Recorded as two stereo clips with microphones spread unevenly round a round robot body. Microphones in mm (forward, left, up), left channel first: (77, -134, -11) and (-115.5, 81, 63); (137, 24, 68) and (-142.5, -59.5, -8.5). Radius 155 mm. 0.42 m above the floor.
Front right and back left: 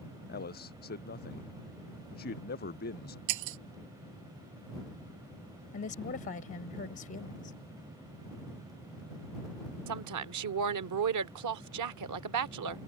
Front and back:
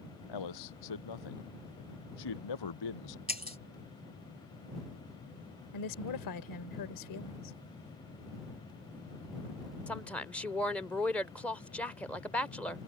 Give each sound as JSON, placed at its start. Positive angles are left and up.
{"t": 0.3, "sound": "a man speaking", "azimuth_deg": 15}
{"t": 3.3, "sound": "breaking glass", "azimuth_deg": 110}
{"t": 5.7, "sound": "a woman speaking", "azimuth_deg": 0}
{"t": 9.9, "sound": "a woman speaking", "azimuth_deg": 115}